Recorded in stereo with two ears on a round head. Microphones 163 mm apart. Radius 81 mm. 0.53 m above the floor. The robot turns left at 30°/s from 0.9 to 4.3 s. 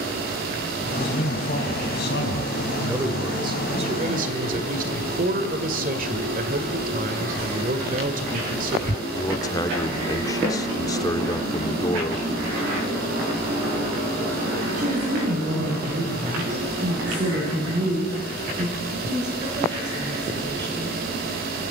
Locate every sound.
1.0 s a man speaking: 150° left, 3.5 m; by 2.6 s 100° left, 3.5 m
2.8 s a man speaking: 10° right, 1.8 m; by 9.0 s 55° right, 1.8 m
9.1 s a man speaking: 20° left (ahead or behind), 1.1 m
14.8 s a woman speaking: 45° right (ahead or behind), 5.5 m
19.1 s a woman speaking: 25° right (ahead or behind), 6.5 m